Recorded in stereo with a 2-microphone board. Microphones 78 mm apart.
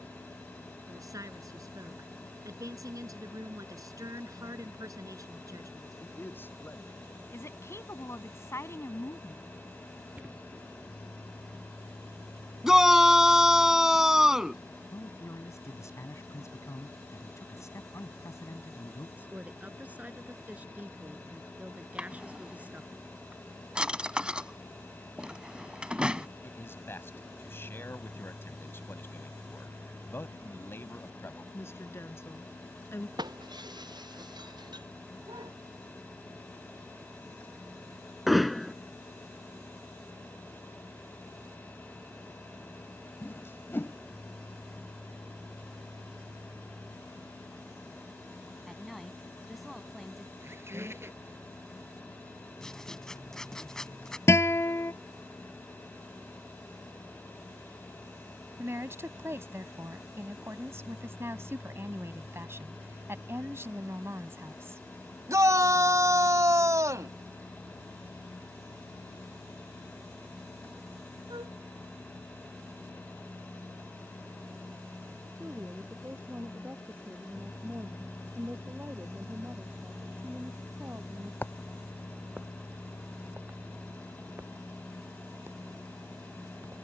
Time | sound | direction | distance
0.9 | a woman speaking | 55° right (ahead or behind) | ?
6.0 | a man speaking | 25° left (ahead or behind) | ?
7.3 | a woman speaking | 35° left (ahead or behind) | ?
10.2 | a thud | 20° right (ahead or behind) | ?
12.6 | a shout | 10° right (ahead or behind) | ?
14.9 | a man speaking | 40° left (ahead or behind) | ?
19.2 | a woman speaking | 20° right (ahead or behind) | ?
22.0 | a drawer | 10° right (ahead or behind) | ?
26.4 | a man speaking | 30° left (ahead or behind) | ?
31.5 | a woman speaking | 35° left (ahead or behind) | ?
33.2 | breaking glass | 75° right (ahead or behind) | ?
38.3 | hammering | centre (ahead or behind) | ?
43.2 | a whoosh | 30° left (ahead or behind) | ?
48.7 | a woman speaking | centre (ahead or behind) | ?
50.4 | a squeak | 40° right (ahead or behind) | ?
52.6 | writing | 5° left (ahead or behind) | ?
54.3 | a guitar | 35° left (ahead or behind) | ?
58.6 | a woman speaking | 35° right (ahead or behind) | ?
65.3 | a shout | 45° right (ahead or behind) | ?
71.3 | a flute | 85° right | ?
75.4 | a woman speaking | 30° right (ahead or behind) | ?
81.4 | footsteps | 25° left (ahead or behind) | ?